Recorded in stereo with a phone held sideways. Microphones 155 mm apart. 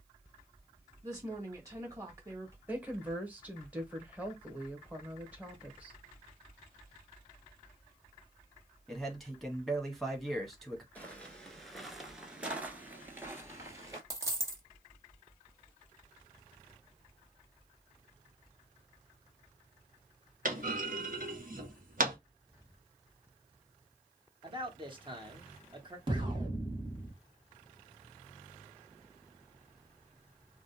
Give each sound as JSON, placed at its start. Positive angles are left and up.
{"t": 1.0, "sound": "a woman speaking", "side_deg": -20, "distance_m": 2.0}
{"t": 2.7, "sound": "a woman speaking", "side_deg": -10, "distance_m": 1.3}
{"t": 8.9, "sound": "a man speaking", "side_deg": 0, "distance_m": 1.3}
{"t": 10.9, "sound": "footsteps", "side_deg": 10, "distance_m": 1.2}
{"t": 14.1, "sound": "a dropped coin", "side_deg": -20, "distance_m": 1.2}
{"t": 20.4, "sound": "a clunk", "side_deg": -65, "distance_m": 1.1}
{"t": 24.4, "sound": "a man speaking", "side_deg": -35, "distance_m": 1.3}
{"t": 26.1, "sound": "an explosion", "side_deg": -35, "distance_m": 1.8}